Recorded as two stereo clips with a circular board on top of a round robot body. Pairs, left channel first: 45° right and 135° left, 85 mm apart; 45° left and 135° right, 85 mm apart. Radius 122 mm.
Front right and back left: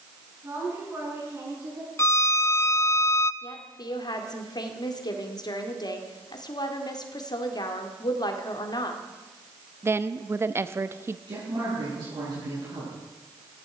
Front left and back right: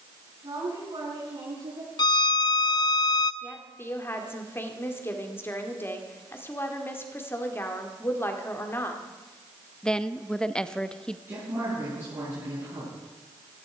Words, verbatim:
Long before we came to the... Yet Theo had some faint misgivings during the day as to whether Miss Priscilla Gowron would like her or not. Then, with an effort, he... Yet Margaret was going to be important.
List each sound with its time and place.
0.4 s a woman speaking: 165° right, 9 m; by 1.9 s 160° right, 9.5 m
2.0 s a violin: 10° left, 0.6 m
3.4 s a woman speaking: 15° right, 2.0 m
9.8 s a woman speaking: 115° left, 0.7 m
11.3 s a woman speaking: 165° left, 8 m